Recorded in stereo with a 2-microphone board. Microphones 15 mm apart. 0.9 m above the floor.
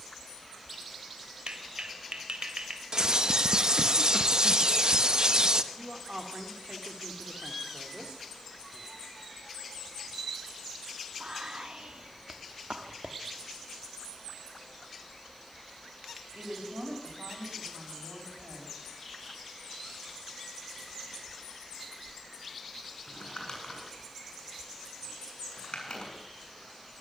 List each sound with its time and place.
1.5 s a clap: 65° right (ahead or behind), 3 m
2.9 s a bird: 45° right (ahead or behind), 1.2 m
5.7 s a man speaking: 65° right (ahead or behind), 3.5 m
11.2 s whispering: 60° right (ahead or behind), 2.0 m
16.3 s a woman speaking: 80° right, 6 m
23.1 s crumpling: 60° left (ahead or behind), 7 m